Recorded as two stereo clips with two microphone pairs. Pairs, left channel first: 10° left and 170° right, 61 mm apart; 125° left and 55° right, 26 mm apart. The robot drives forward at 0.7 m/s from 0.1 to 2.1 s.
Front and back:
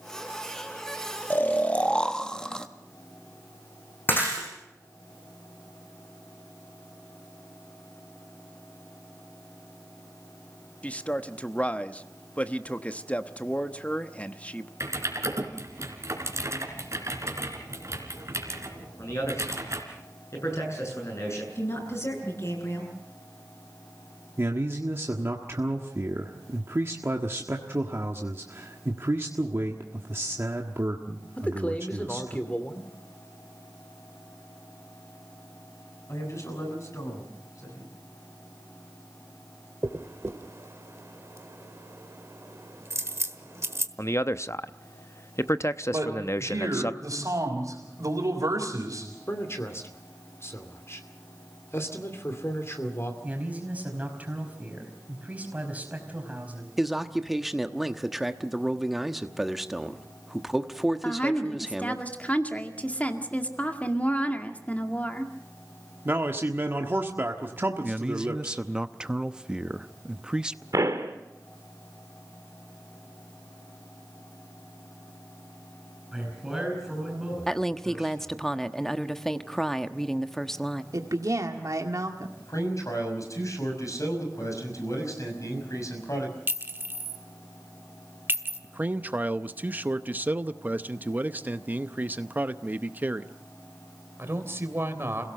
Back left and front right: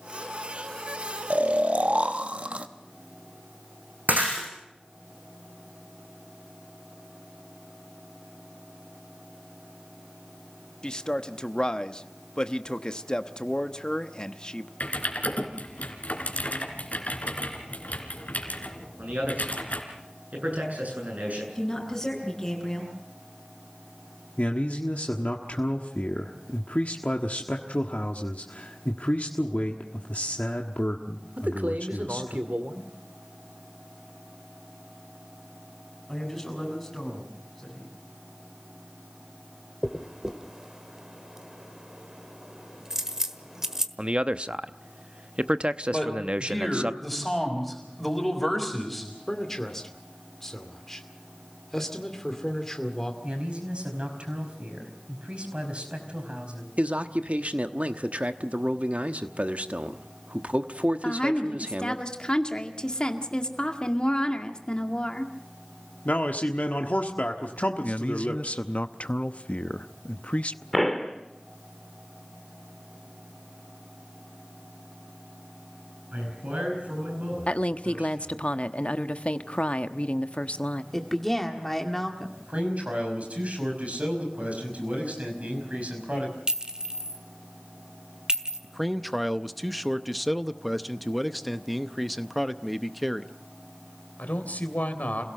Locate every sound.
1.3 s snoring: 35° right, 1.4 m; by 2.7 s 60° right, 1.0 m
4.1 s breaking glass: 45° right, 7.5 m
10.8 s a man speaking: 70° left, 0.9 m
14.8 s typing on a keyboard: 155° left, 3 m
19.0 s a man speaking: 25° right, 8 m
21.6 s a woman speaking: 50° left, 8.5 m
24.4 s a man speaking: 150° left, 1.5 m
31.4 s a man speaking: 55° right, 2 m
36.1 s a man speaking: 45° left, 8 m
39.8 s a dropped coin: 125° right, 1.3 m
44.0 s a man speaking: 10° right, 0.7 m
45.9 s a man speaking: 145° right, 4.5 m
49.3 s a man speaking: 50° left, 2.5 m
53.2 s a man speaking: 100° right, 4.5 m
56.8 s a man speaking: 80° right, 1.1 m
61.0 s a woman speaking: 75° left, 2 m
66.0 s a man speaking: 140° left, 1.5 m
67.8 s a man speaking: 115° left, 0.7 m
70.7 s a pop: 150° right, 1.9 m
76.1 s a man speaking: 85° right, 10 m
77.5 s a woman speaking: 90° left, 1.0 m
80.9 s a woman speaking: 155° right, 1.9 m
82.4 s a man speaking: 15° right, 6 m
86.5 s a clink: 115° right, 1.8 m
88.6 s a man speaking: 140° right, 0.7 m
94.2 s a man speaking: 145° left, 2.5 m